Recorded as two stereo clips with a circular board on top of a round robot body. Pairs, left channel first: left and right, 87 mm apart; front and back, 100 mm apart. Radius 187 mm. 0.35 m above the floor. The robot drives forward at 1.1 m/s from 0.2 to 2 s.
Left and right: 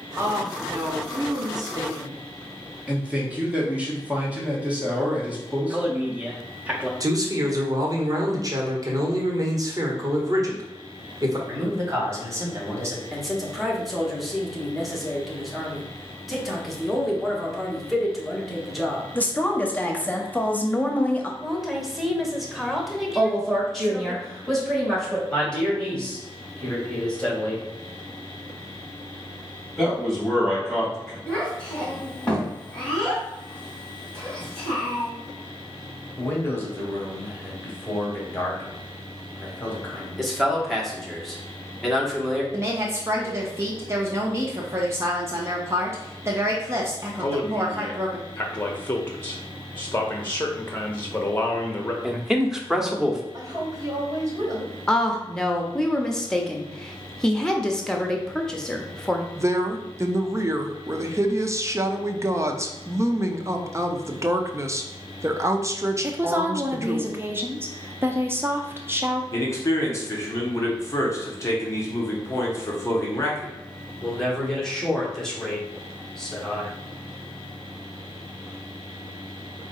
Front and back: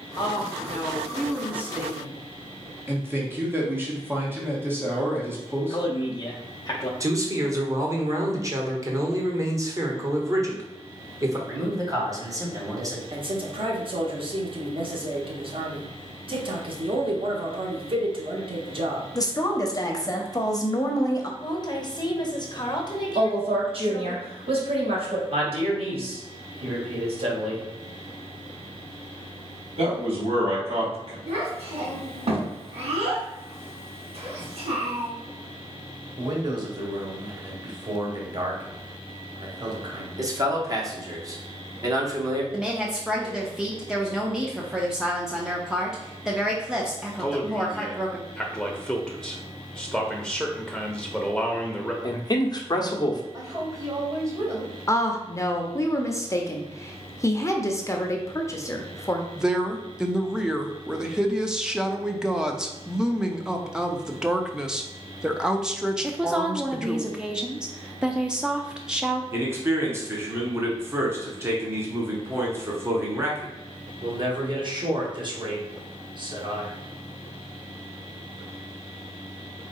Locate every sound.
0.2 s a woman speaking: 35° right, 1.8 m; by 2.2 s 130° right, 1.5 m
2.9 s a man speaking: 140° right, 1.6 m
5.7 s a man speaking: 20° right, 1.0 m
7.0 s a man speaking: 125° right, 1.5 m
11.5 s a man speaking: 140° right, 2 m
13.1 s a man speaking: straight behind, 1.5 m
19.1 s a woman speaking: 25° left, 1.1 m
21.4 s a woman speaking: straight ahead, 1.4 m
23.1 s a woman speaking: straight behind, 2 m
25.3 s a man speaking: 170° left, 2.5 m
29.8 s a man speaking: straight behind, 2.5 m
31.3 s a child speaking: 170° left, 2.5 m
36.2 s a man speaking: 150° left, 1.8 m
40.2 s a man speaking: straight behind, 1.7 m
42.5 s a woman speaking: 100° right, 1.1 m
47.2 s a man speaking: 75° left, 1.1 m
52.0 s a man speaking: 5° right, 1.2 m
53.3 s a woman speaking: 135° right, 1.9 m
54.9 s a woman speaking: 15° left, 1.1 m
59.4 s a woman speaking: 100° right, 0.9 m
66.0 s a woman speaking: 105° right, 0.8 m
69.3 s a man speaking: 130° left, 1.8 m
74.0 s a man speaking: 175° left, 2.0 m